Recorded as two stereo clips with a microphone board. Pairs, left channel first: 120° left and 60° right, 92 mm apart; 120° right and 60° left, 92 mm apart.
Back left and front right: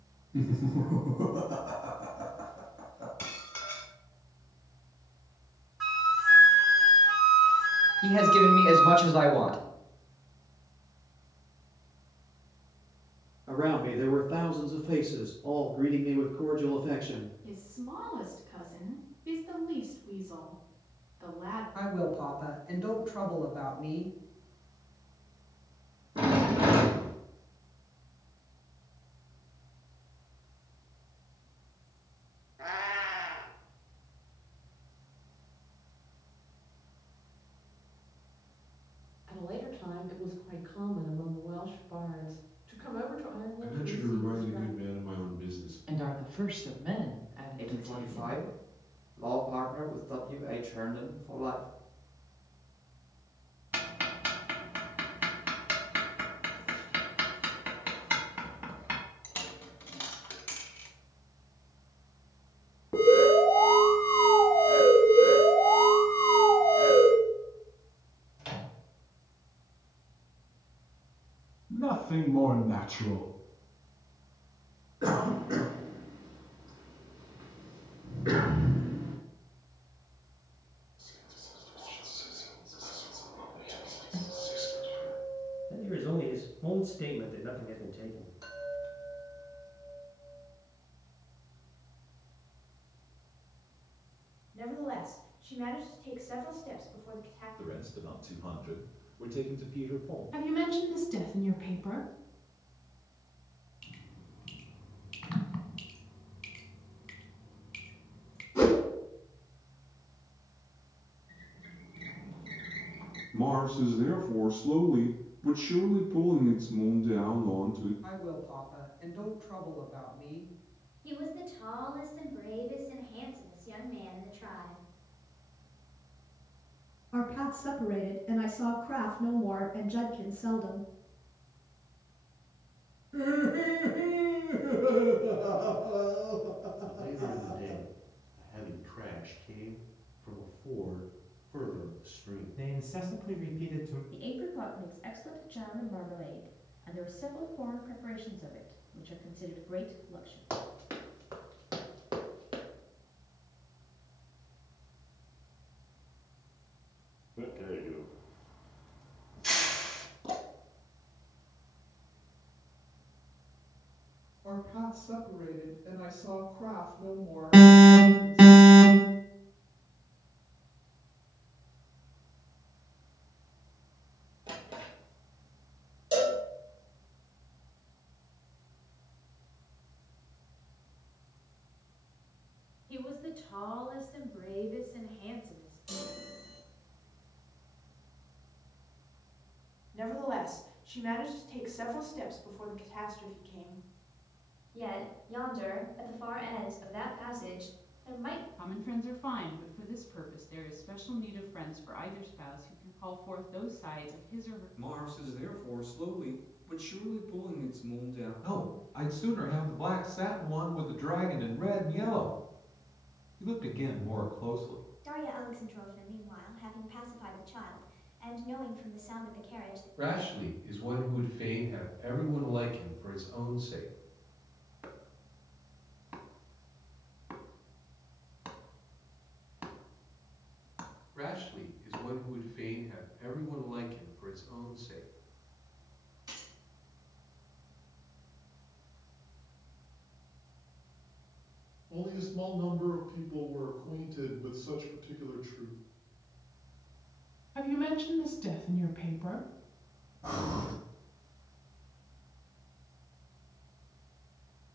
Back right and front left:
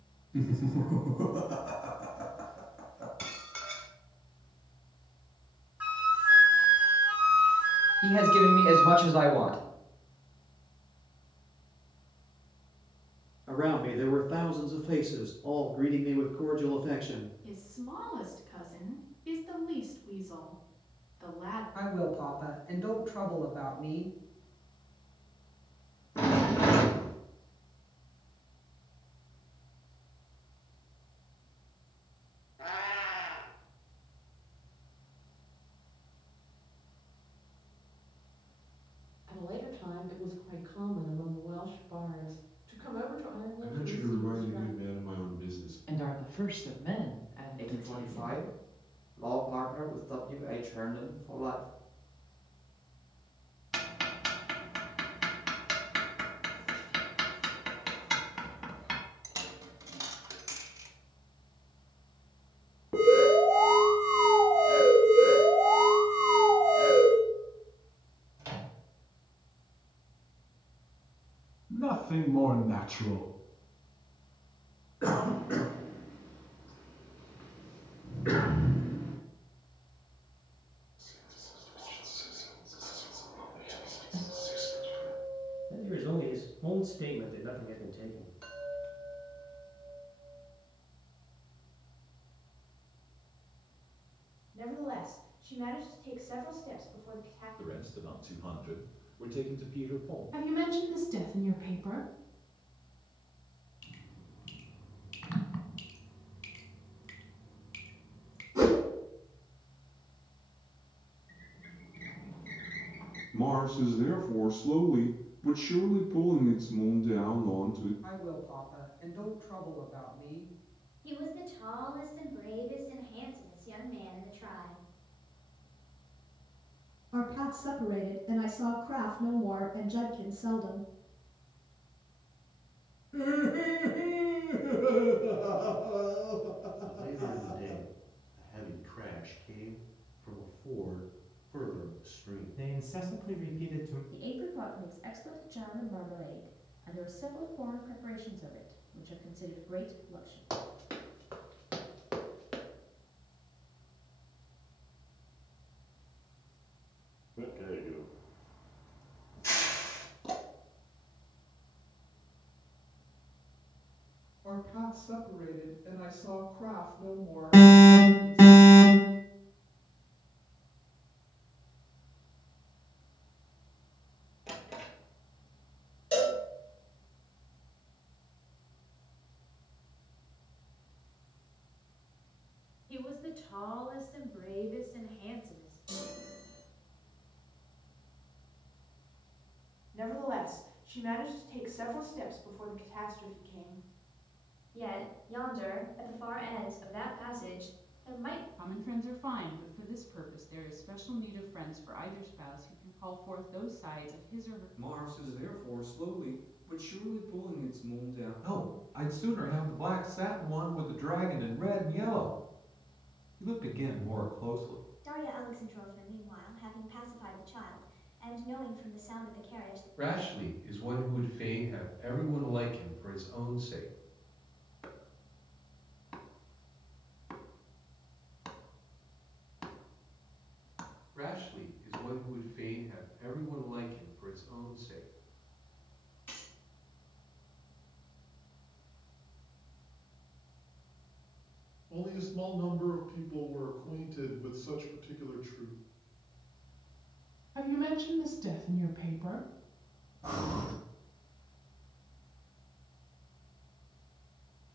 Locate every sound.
0.3 s laughter: 25° right, 2.5 m
3.2 s dishes clattering: 175° left, 1.2 m
5.8 s a flute: 20° left, 0.8 m
8.0 s a man speaking: 25° left, 1.0 m
13.5 s a man speaking: 25° right, 2 m
17.4 s a woman speaking: 35° right, 1.8 m
21.7 s a woman speaking: 105° right, 1.6 m
26.1 s a rattle: 55° right, 1.5 m
32.6 s a cat meowing: 105° right, 0.7 m
39.3 s a woman speaking: 10° left, 2 m
43.6 s a man speaking: 15° left, 1.8 m
45.9 s a woman speaking: 110° right, 1.1 m
47.6 s a man speaking: 65° right, 1.8 m
53.7 s ticking: 30° right, 0.9 m
59.2 s a dropped coin: 70° left, 0.7 m
62.9 s an alarm: 110° left, 1.0 m
68.4 s a microwave: 15° left, 1.2 m
71.7 s a man speaking: 170° left, 1.4 m
75.0 s a cough: 55° right, 1.5 m
81.0 s whispering: 50° right, 2.5 m
84.1 s a guitar: 40° left, 1.2 m
85.7 s a man speaking: 60° left, 1.6 m
88.4 s a chime: 45° right, 1.5 m
94.5 s a woman speaking: 25° left, 2 m
97.6 s a man speaking: 5° right, 1.7 m
100.3 s a woman speaking: 35° left, 1.8 m
103.8 s dripping: 165° right, 1.3 m
108.5 s a whoosh: 80° left, 1.2 m
111.3 s a squeak: 50° right, 0.7 m
113.3 s a man speaking: 95° right, 2.5 m
118.0 s a woman speaking: 135° right, 1.3 m
121.0 s a woman speaking: 5° left, 2.5 m
127.1 s a woman speaking: 50° left, 1.8 m
133.1 s laughter: 85° right, 1.9 m
136.9 s a man speaking: 75° right, 1.5 m
142.6 s a man speaking: 175° left, 1.7 m
144.1 s a woman speaking: 60° left, 1.2 m
150.5 s running footsteps: 10° left, 1.7 m; by 152.6 s 35° right, 1.2 m
157.4 s a rattle: 155° right, 0.8 m
160.2 s a pop: 35° right, 2.5 m
164.4 s a woman speaking: 10° right, 2.5 m
167.5 s an alarm: 120° right, 1.0 m
174.5 s a drawer: 30° right, 1.2 m
176.1 s a cowbell: 45° right, 2.5 m
182.9 s a woman speaking: straight behind, 1.2 m
185.9 s a chime: 30° left, 1.5 m
189.9 s a woman speaking: 25° left, 1.4 m
194.7 s a woman speaking: 110° right, 1.6 m
198.6 s a woman speaking: 75° left, 1.2 m
204.8 s a man speaking: 30° left, 2 m
208.4 s a man speaking: 70° left, 1.3 m
215.0 s a woman speaking: 145° right, 1.3 m
220.0 s a man speaking: 40° right, 2.5 m
224.8 s chopping: 50° right, 0.7 m
231.2 s a man speaking: 30° left, 1.4 m
236.3 s keys jangling: 65° right, 1.3 m
241.9 s a man speaking: 60° right, 2 m
247.6 s a woman speaking: 50° left, 1.4 m
250.2 s breathing: straight ahead, 2 m